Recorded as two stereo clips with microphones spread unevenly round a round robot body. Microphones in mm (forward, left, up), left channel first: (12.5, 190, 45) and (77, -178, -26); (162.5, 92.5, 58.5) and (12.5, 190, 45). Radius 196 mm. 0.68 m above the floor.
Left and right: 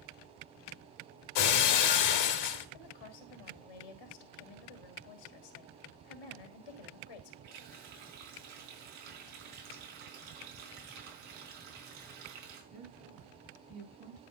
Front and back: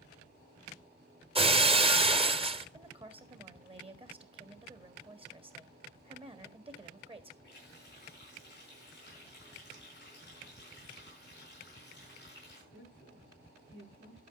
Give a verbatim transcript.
In the course of the morning, Lady Augusta came into the room boisterously, her manner indicative of great spirit.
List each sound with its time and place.
1.4 s breaking glass: 85° left, 1.0 m
2.7 s a woman speaking: 100° left, 1.7 m
7.4 s a running tap: 85° right, 4.5 m
12.7 s a woman speaking: 90° right, 6.5 m